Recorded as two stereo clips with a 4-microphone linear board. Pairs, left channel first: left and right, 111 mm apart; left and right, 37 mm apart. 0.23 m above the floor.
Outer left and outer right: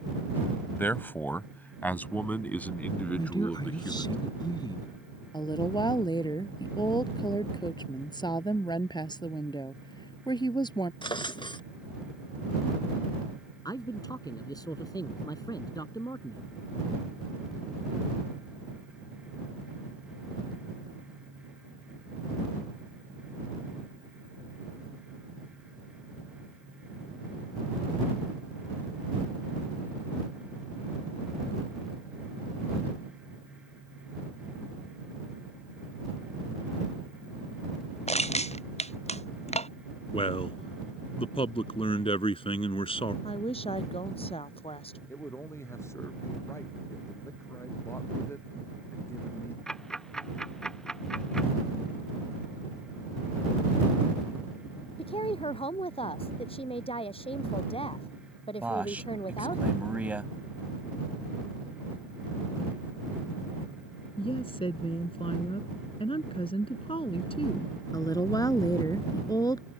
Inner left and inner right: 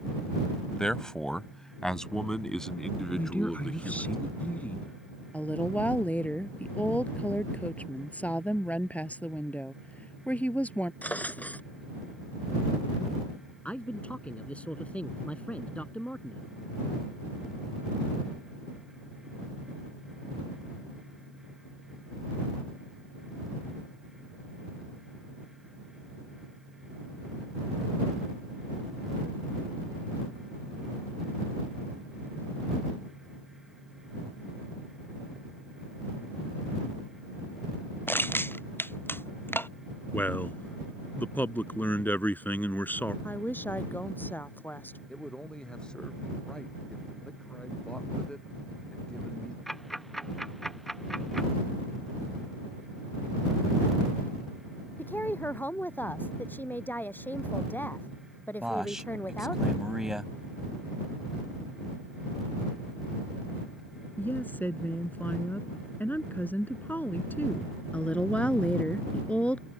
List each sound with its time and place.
0.7 s a man speaking: 20° left (ahead or behind); by 4.2 s 10° left (ahead or behind)
3.1 s a man speaking: 40° left (ahead or behind)
5.3 s a woman speaking: 45° left (ahead or behind)
11.0 s a drawer: 50° left (ahead or behind)
13.7 s a man speaking: 35° left (ahead or behind)
38.1 s crushing: 80° left
40.1 s a man speaking: 60° left (ahead or behind)
43.2 s a woman speaking: 60° left (ahead or behind)
45.1 s a man speaking: 25° left (ahead or behind)
49.7 s ticking: 5° left (ahead or behind)
55.0 s a woman speaking: 60° left (ahead or behind)
58.6 s a man speaking: 15° right (ahead or behind)
64.2 s a woman speaking: 60° left (ahead or behind)
67.9 s a woman speaking: 35° left (ahead or behind)